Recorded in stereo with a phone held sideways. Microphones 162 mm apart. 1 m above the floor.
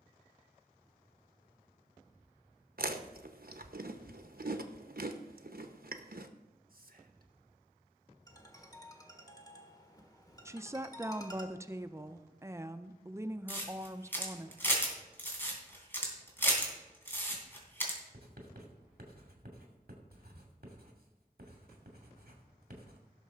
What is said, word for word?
She sat down by the table and, leaning her arms on it,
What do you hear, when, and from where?
2.8 s chewing: 70° right (ahead or behind), 0.8 m
6.7 s whispering: 65° right (ahead or behind), 1.6 m
8.3 s a ringtone: 20° left (ahead or behind), 1.4 m
10.4 s a woman speaking: 15° right (ahead or behind), 0.5 m
13.5 s a camera shutter: 15° left (ahead or behind), 3 m
18.1 s writing: 70° right (ahead or behind), 2.5 m